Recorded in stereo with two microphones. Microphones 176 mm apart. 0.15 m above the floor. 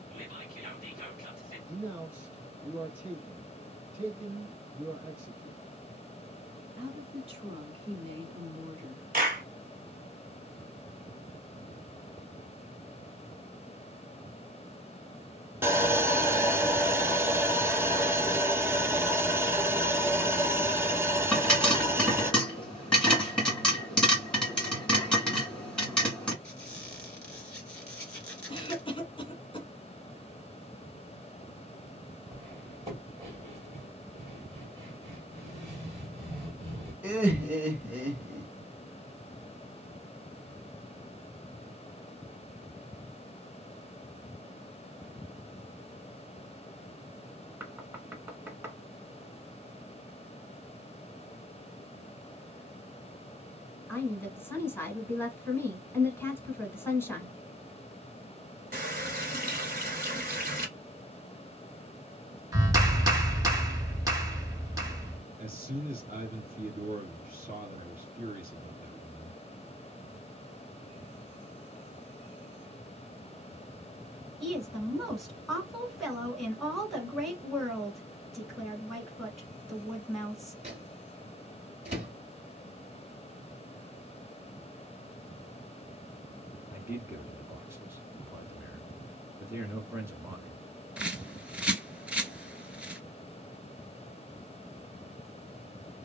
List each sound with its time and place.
0.1 s whispering: 30° right (ahead or behind), 1.8 m
1.7 s a man speaking: 10° right (ahead or behind), 1.7 m
6.8 s a woman speaking: 30° right (ahead or behind), 1.2 m
9.1 s a clap: 50° right (ahead or behind), 1.3 m
15.6 s sawing: 15° right (ahead or behind), 0.5 m
21.3 s a pop: 5° left (ahead or behind), 1.7 m
26.4 s a squeak: 5° left (ahead or behind), 1.8 m
28.5 s a cough: 25° left (ahead or behind), 1.4 m
32.3 s cutlery clinking: 40° right (ahead or behind), 1.8 m
37.0 s laughter: 10° right (ahead or behind), 1.4 m
47.6 s knocking: 10° right (ahead or behind), 0.9 m
53.9 s a woman speaking: 15° left (ahead or behind), 1.1 m
58.7 s a running tap: 55° right (ahead or behind), 1.4 m
62.5 s a clap: 20° right (ahead or behind), 1.1 m
65.4 s a man speaking: 40° right (ahead or behind), 2.0 m
74.4 s a woman speaking: centre (ahead or behind), 1.4 m
80.6 s a microwave: 35° right (ahead or behind), 1.1 m
86.7 s a man speaking: 10° right (ahead or behind), 1.0 m
91.0 s a bird: 5° right (ahead or behind), 0.5 m